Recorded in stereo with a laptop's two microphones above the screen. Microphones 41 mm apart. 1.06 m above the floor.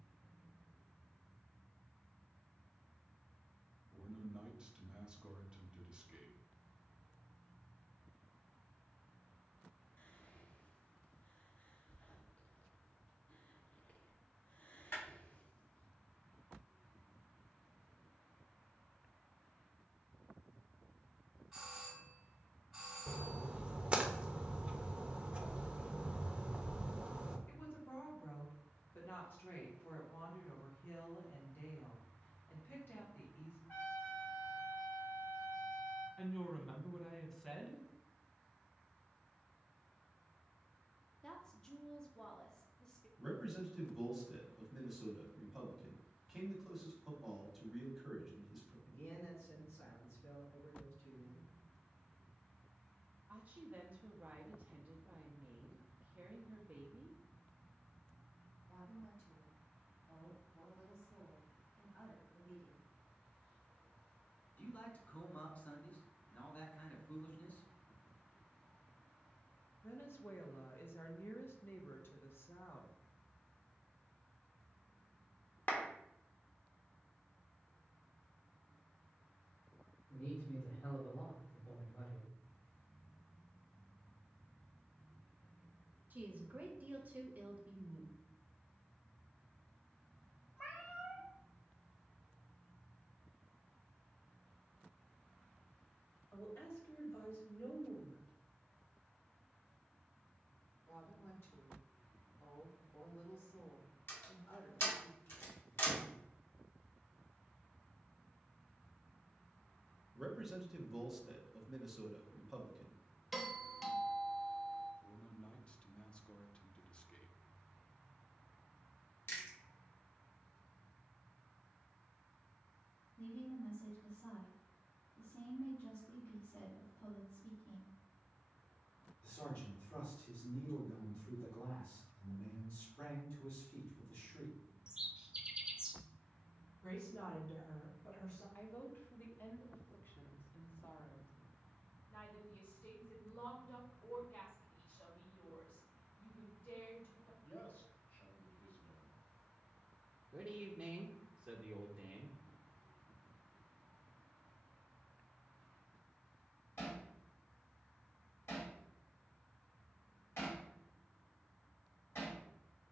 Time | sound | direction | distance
3.9 | a man speaking | 20° right (ahead or behind) | 0.8 m
10.0 | whispering | 35° left (ahead or behind) | 0.8 m
14.9 | a clap | 65° left (ahead or behind) | 2.0 m
21.5 | a doorbell | 10° right (ahead or behind) | 1.5 m
23.1 | a splash | 30° right (ahead or behind) | 0.6 m
27.5 | a woman speaking | 55° left (ahead or behind) | 0.9 m
33.7 | a trumpet | 55° left (ahead or behind) | 2 m
36.2 | a woman speaking | 5° left (ahead or behind) | 1.0 m
41.2 | a woman speaking | 15° left (ahead or behind) | 0.7 m
43.2 | a man speaking | centre (ahead or behind) | 1.1 m
48.9 | a man speaking | 75° left (ahead or behind) | 1.8 m
53.3 | a woman speaking | 40° right (ahead or behind) | 0.6 m
58.7 | a woman speaking | 75° left (ahead or behind) | 2 m
64.6 | a man speaking | 40° left (ahead or behind) | 1.6 m
69.8 | a woman speaking | 65° left (ahead or behind) | 0.7 m
75.7 | a clap | 55° left (ahead or behind) | 1.1 m
80.1 | a man speaking | 65° left (ahead or behind) | 1.6 m
86.1 | a woman speaking | 45° right (ahead or behind) | 0.9 m
90.6 | a cat meowing | 60° left (ahead or behind) | 1.5 m
96.3 | a woman speaking | 85° left | 2 m
100.9 | a woman speaking | 65° left (ahead or behind) | 2 m
104.1 | a door slam | 65° left (ahead or behind) | 1.4 m
110.2 | a man speaking | 5° right (ahead or behind) | 0.6 m
113.3 | a doorbell | centre (ahead or behind) | 0.9 m
115.0 | a man speaking | 25° left (ahead or behind) | 0.6 m
119.3 | chewing | 80° left | 1.0 m
123.2 | a woman speaking | 50° left (ahead or behind) | 1.9 m
129.2 | a man speaking | 70° left (ahead or behind) | 1.9 m
134.9 | a bird | 20° right (ahead or behind) | 0.6 m
136.8 | a woman speaking | 65° left (ahead or behind) | 1.4 m
138.6 | a woman speaking | 50° left (ahead or behind) | 0.9 m
142.1 | a woman speaking | 60° left (ahead or behind) | 2 m
147.4 | a man speaking | 50° left (ahead or behind) | 1.5 m
150.3 | a man speaking | 30° right (ahead or behind) | 0.6 m
156.8 | hammering | 80° left | 1.7 m